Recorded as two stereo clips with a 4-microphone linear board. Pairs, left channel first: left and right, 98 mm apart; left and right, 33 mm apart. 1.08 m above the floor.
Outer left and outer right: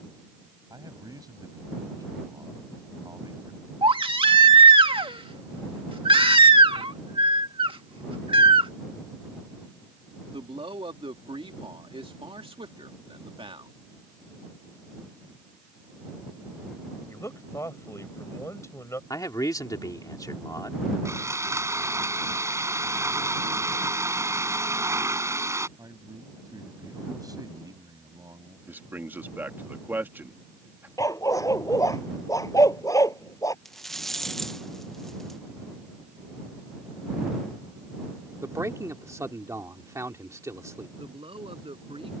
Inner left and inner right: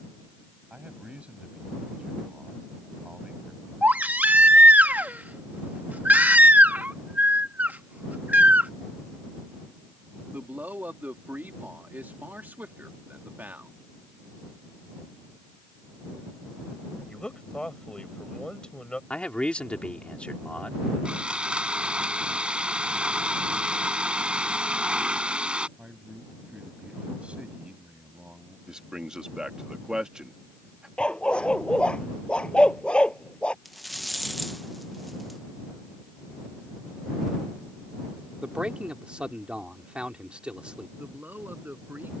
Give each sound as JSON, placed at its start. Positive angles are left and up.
{"t": 0.7, "sound": "a man speaking", "side_deg": -45}
{"t": 3.8, "sound": "a baby crying", "side_deg": -70}
{"t": 10.3, "sound": "a man speaking", "side_deg": -80}
{"t": 17.1, "sound": "a man speaking", "side_deg": 35}
{"t": 19.1, "sound": "a man speaking", "side_deg": 40}
{"t": 21.1, "sound": "sawing", "side_deg": -30}
{"t": 25.8, "sound": "a man speaking", "side_deg": -45}
{"t": 28.7, "sound": "a man speaking", "side_deg": -20}
{"t": 31.0, "sound": "a dog barking", "side_deg": 35}
{"t": 33.6, "sound": "a rattle", "side_deg": 5}
{"t": 38.4, "sound": "a man speaking", "side_deg": -35}
{"t": 41.0, "sound": "a man speaking", "side_deg": -85}